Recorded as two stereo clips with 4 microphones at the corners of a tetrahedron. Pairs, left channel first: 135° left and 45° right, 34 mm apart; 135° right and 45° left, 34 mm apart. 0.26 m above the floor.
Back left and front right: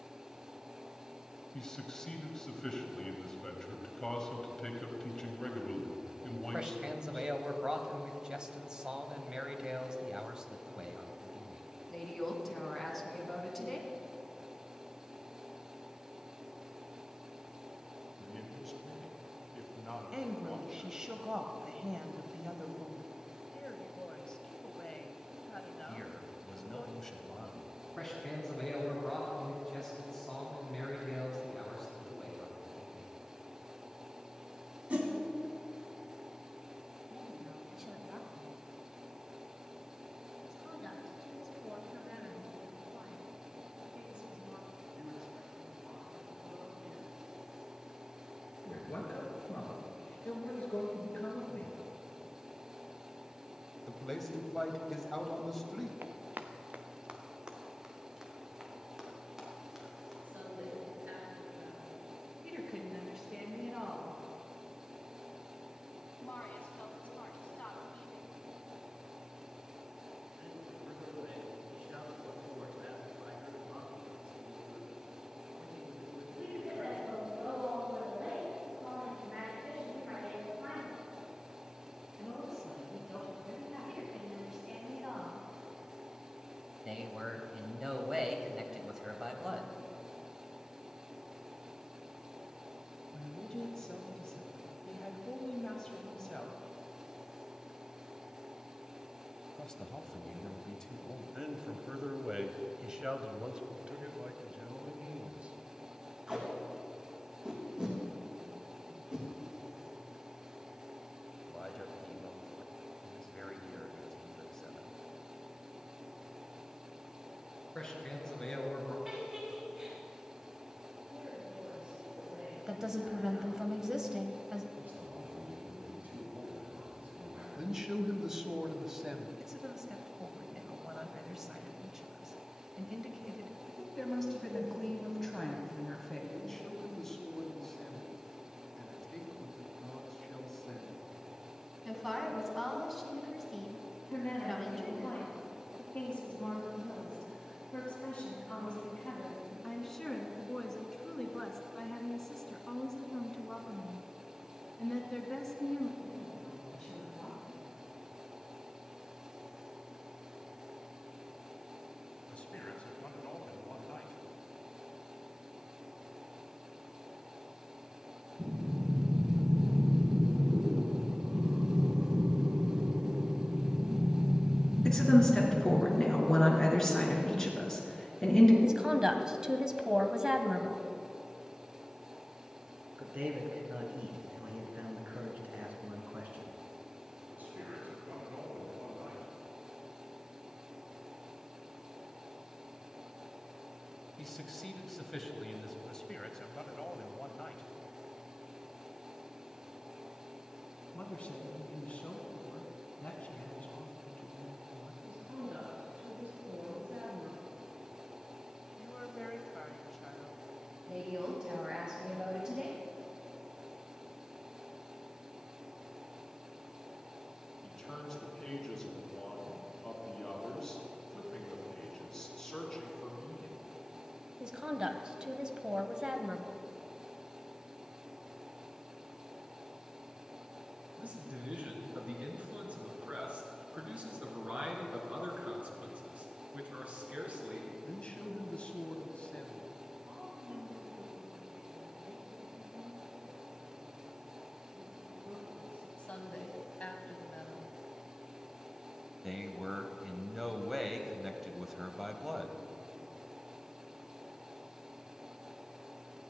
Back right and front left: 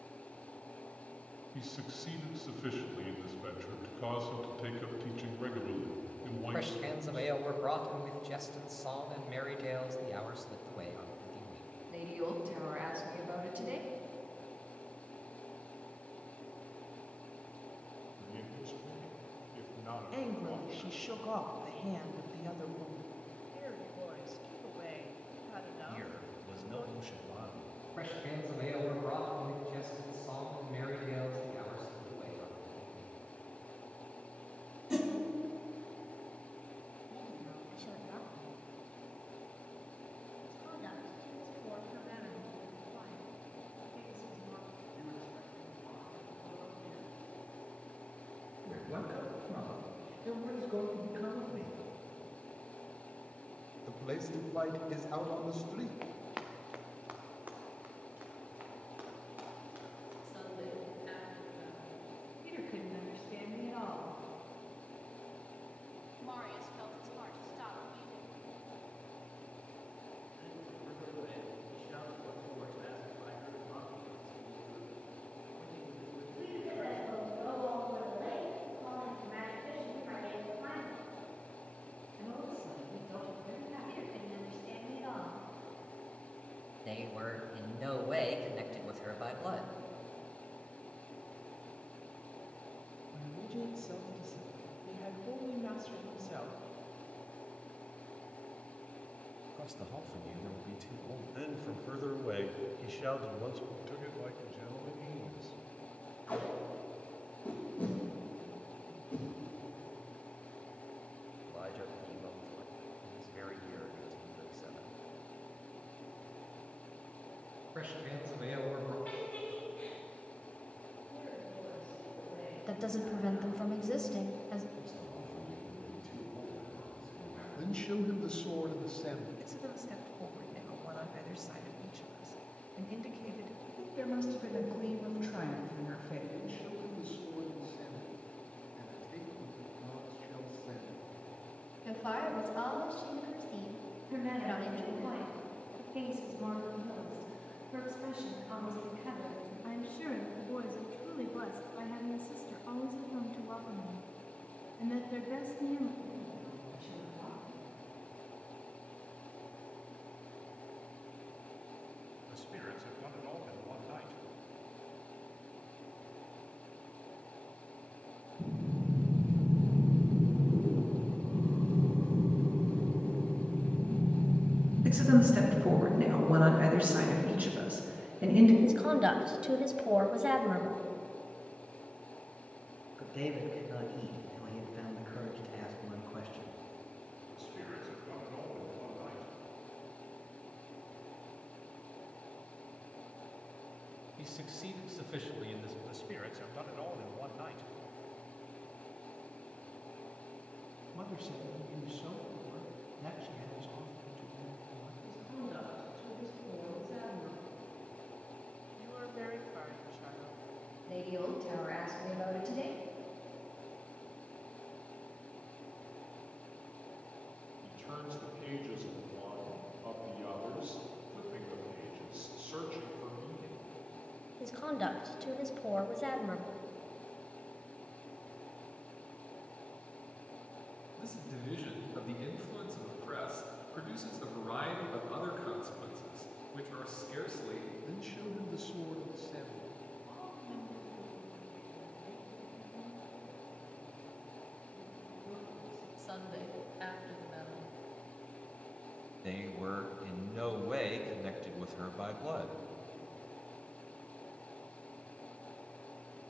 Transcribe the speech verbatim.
He succeeded sufficiently in this venture to cause him to take up teaching regularly in White. Fresh cans of ale were brought him with jest and song and merry tales. The hours slipped away unwittingly. Lady Oldtower asked me about it today. If not, angrily she shook off the hand of the other woman. Here, boys, keep away. Got enough. Here was no ocean bottom. Fresh cans of ale were brought him with jest and song and merry tales. The hours slipped away unwittingly. No, I should have knocked him. His conduct to his poor, her manner has been quiet. It seems more irrespective of law than the world here. Where'd one come from? And what is going to become of me? The place to fight is out on the street. Peter couldn't understand me at all. Marius felt his heart stop beating. And further away, he shouted once more to ask if I heard a monkey pointing with a no longer late, calling to magician by day of planet. And all of a sudden, we felt very happy. Peter couldn't understand me at all. They were in no way connected with her by blood. By rigid self-discipline, he had wholly mastered himself. Across the hall from you, there will be two old. Then, from further away, he shouted once more, took it like a gentleman he is. Elijah P. Longfoot, in this very year of eighteen thirty-seven. Fresh cans of ale were brought. That doesn't prevent them from existing. As then show him the sword and the sandal. Isabel stepped forward now, one on either side of each of us, and indicated it. There must have been a gleam of triumph in her face. Then show him the sword and the sandal, and take what the gods shall send. Nofara was all that she had received. Her manner was quiet. Her face was more composed. Her expression almost recovered. I am sure that the boys were truly blessed by having a sister always at home to welcome them, and that their best meal of the day should have walked. The spirits have done it all in one night. Six of them stepped forward now, one on either side of each of us, and indicated his conduct to his poor was admirable. But David could not eat until he had found the courage to ask one question. The spirits have done it all in one night. He succeeded sufficiently in this. The spirits have done it all in one night. Mother said he was so poor that she had his offer to bring his conduct to his poor was admirable. You are very kind, child. Lady Oldtower asked me about it today. He turns the pages of one, of the others, flipping the pages, searching for meaning. His conduct to his poor was admirable. This division of the influence of the press produces a variety of other consequences, which are scarcely. Then show him the sword and the sandal. All the members of the board here make their economic workers Sunday after the battle. They were in no way connected with her by blood.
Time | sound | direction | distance
1.5 | a man speaking | 165° left | 1.5 m
6.5 | a man speaking | 50° right | 1.0 m
11.9 | a woman speaking | 50° left | 2.5 m
18.2 | a man speaking | 135° right | 1.2 m
20.1 | a woman speaking | 70° right | 0.9 m
23.5 | a woman speaking | 165° left | 1.0 m
25.9 | a man speaking | 75° left | 1.4 m
28.0 | a man speaking | 145° right | 2.5 m
34.9 | a whoosh | 20° right | 2 m
37.1 | a woman speaking | 115° right | 1.3 m
40.4 | a woman speaking | 120° right | 2.5 m
41.9 | a woman speaking | 10° left | 3 m
44.8 | a man speaking | 105° right | 4.5 m
48.6 | a man speaking | 85° left | 3.5 m
53.9 | a man speaking | 145° right | 1.2 m
56.0 | running footsteps | 45° right | 1.0 m
60.2 | a woman speaking | 60° right | 5.5 m
62.4 | a woman speaking | 110° right | 3.5 m
66.2 | a woman speaking | 145° left | 2 m
70.4 | a man speaking | 85° right | 3.5 m
76.3 | a woman speaking | 20° left | 5 m
82.2 | a man speaking | 35° left | 5.5 m
83.9 | a woman speaking | 120° right | 1.9 m
86.8 | a man speaking | 10° right | 1.3 m
93.1 | a woman speaking | 170° right | 1.2 m
99.6 | a man speaking | 95° left | 1.0 m
101.3 | a man speaking | 50° right | 1.0 m
103.7 | a man speaking | 60° right | 1.1 m
106.3 | tape being pulled | 105° right | 4 m
111.5 | a man speaking | 175° left | 1.3 m
117.8 | a man speaking | 65° left | 3 m
119.0 | a giggle | 110° right | 5 m
121.1 | a woman speaking | 75° right | 5 m
122.7 | a woman speaking | 95° right | 0.9 m
124.7 | a man speaking | 60° right | 5.5 m
127.6 | a man speaking | 110° right | 1.0 m
129.4 | a woman speaking | 10° left | 1.1 m
133.7 | a woman speaking | 145° right | 1.3 m
136.3 | a man speaking | 145° right | 2.5 m
141.8 | a woman speaking | 135° right | 2 m
144.1 | a woman speaking | 85° left | 5.5 m
149.6 | a woman speaking | 145° right | 2.0 m
156.0 | a woman speaking | 50° left | 4.5 m
162.3 | a man speaking | 115° left | 1.6 m
168.4 | breathing | 40° right | 0.6 m
174.8 | a woman speaking | 60° left | 3.5 m
178.6 | a woman speaking | 10° left | 1.2 m
183.0 | a man speaking | 70° right | 2.5 m
187.3 | a man speaking | 35° right | 5 m
194.2 | a man speaking | 50° left | 1.4 m
195.9 | a man speaking | 155° left | 1.0 m
200.9 | a man speaking | 100° left | 2 m
205.0 | a woman speaking | 30° right | 3.5 m
208.8 | a woman speaking | 55° left | 1.2 m
210.9 | a woman speaking | 95° right | 1.8 m
217.6 | a man speaking | 60° left | 3 m
224.4 | a woman speaking | 75° right | 1.0 m
231.0 | a man speaking | 85° right | 3 m
237.8 | a man speaking | 155° left | 1.4 m
240.1 | a woman speaking | 60° right | 5 m
246.0 | a woman speaking | 130° left | 1.6 m
249.2 | a man speaking | 25° left | 0.9 m